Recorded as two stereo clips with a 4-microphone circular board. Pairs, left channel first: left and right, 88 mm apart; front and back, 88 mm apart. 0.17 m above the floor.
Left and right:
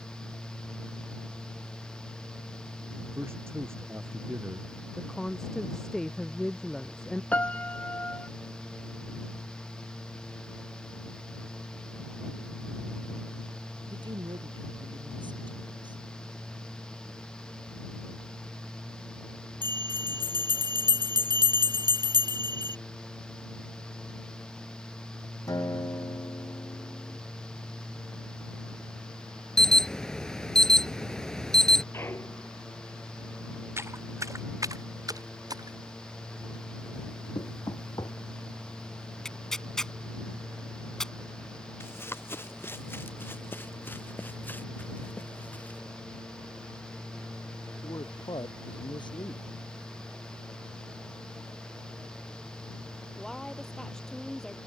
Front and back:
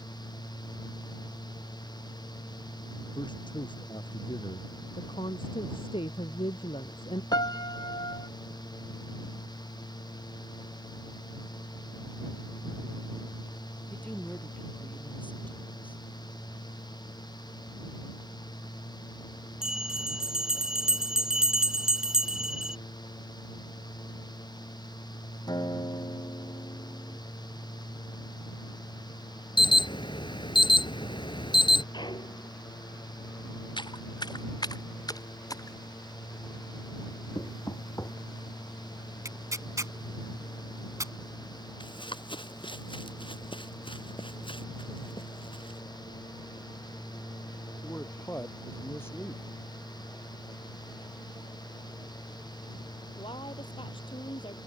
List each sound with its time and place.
3.1 s a man speaking: 30° right
5.0 s a woman speaking: 5° left
7.3 s a piano: 20° left
13.9 s a woman speaking: 70° right
19.6 s a bell: 100° right
25.5 s a guitar: 40° left
29.6 s an alarm: 5° left
31.9 s a clunk: 30° left
33.8 s footsteps: 30° right; by 35.8 s 50° right
37.4 s knocking: 55° left
39.2 s tearing paper: 170° left
41.8 s running footsteps: 25° left; by 45.8 s 15° left
47.8 s a man speaking: 65° left
53.2 s a woman speaking: 5° left